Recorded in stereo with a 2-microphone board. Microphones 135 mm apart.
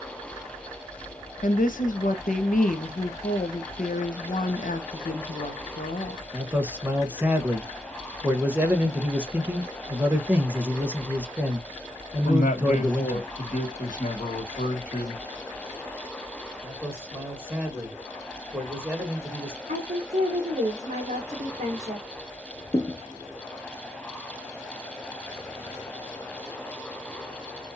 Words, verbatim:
And this is what they mean who hold that there is one estrogen testosterone. Athos smiled sadly, for it was evident that he was thinking of other things as he listened to his friend and moved toward the window. The Duke was never referred to. Athos smiled sadly, for it was evident that he was... I sincerely lose my love to be friendship.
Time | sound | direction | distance
1.4 | a woman speaking | 75° left (ahead or behind) | 1.0 m
6.3 | a man speaking | 15° right (ahead or behind) | 1.0 m
12.2 | a man speaking | 70° left (ahead or behind) | 1.8 m
16.6 | a man speaking | 15° right (ahead or behind) | 2.5 m
19.7 | a woman speaking | 55° right (ahead or behind) | 1.4 m
22.7 | a thud | 20° left (ahead or behind) | 1.0 m